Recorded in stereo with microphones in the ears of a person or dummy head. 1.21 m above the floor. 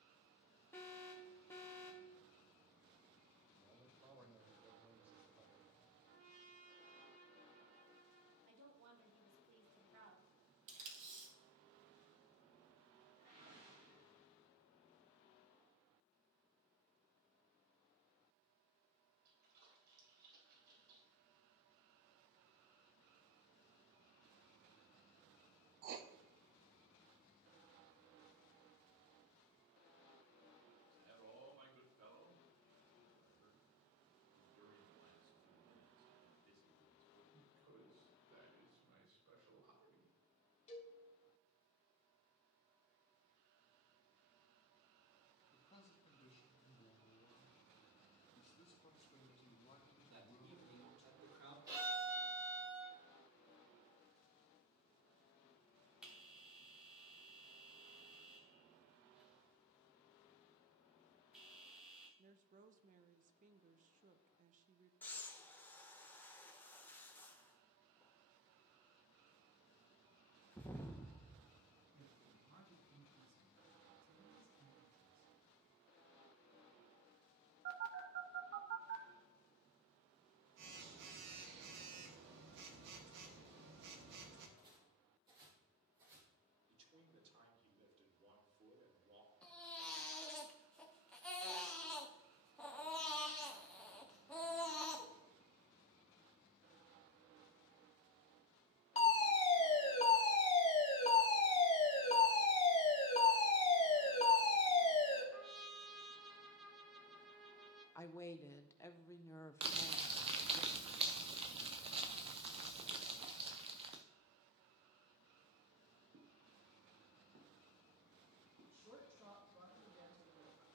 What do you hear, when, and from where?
0.7 s an alarm: 15° left (ahead or behind), 1.1 m
3.6 s a man speaking: 10° right (ahead or behind), 2 m
6.1 s a trumpet: 85° right, 3.5 m
8.4 s a woman speaking: 70° right (ahead or behind), 2.5 m
10.7 s tape being pulled: 35° right (ahead or behind), 2.5 m
13.2 s a whoosh: 40° right (ahead or behind), 1.8 m
19.2 s a splash: 55° right (ahead or behind), 4 m
25.8 s writing: 45° right (ahead or behind), 0.6 m
30.9 s a man speaking: 75° right (ahead or behind), 3 m
37.3 s a man speaking: 80° right, 4 m
40.7 s a cowbell: 35° left (ahead or behind), 3 m
45.5 s a man speaking: 35° left (ahead or behind), 1.6 m
50.1 s a man speaking: 80° right, 3.5 m
51.7 s a violin: 20° right (ahead or behind), 2.5 m
56.0 s a bell: 5° right (ahead or behind), 1.0 m
62.2 s a woman speaking: 35° right (ahead or behind), 0.6 m
65.0 s breathing: 10° left (ahead or behind), 0.6 m
71.9 s a man speaking: 70° right (ahead or behind), 3.5 m
77.7 s a phone buzzing: 60° right (ahead or behind), 1.5 m
84.6 s footsteps: 25° right (ahead or behind), 2.5 m; by 86.3 s 15° right (ahead or behind), 3.5 m
86.7 s a man speaking: 35° right (ahead or behind), 3 m
89.4 s a baby crying: 10° left (ahead or behind), 1.0 m
99.0 s a fire alarm: 30° left (ahead or behind), 1.2 m
105.3 s a trumpet: centre (ahead or behind), 1.0 m
108.0 s a woman speaking: 15° left (ahead or behind), 0.5 m
109.6 s crumpling: 30° right (ahead or behind), 0.6 m
116.1 s footsteps: 50° right (ahead or behind), 1.9 m; by 118.6 s 75° right (ahead or behind), 4.5 m
118.7 s a woman speaking: 10° right (ahead or behind), 2.5 m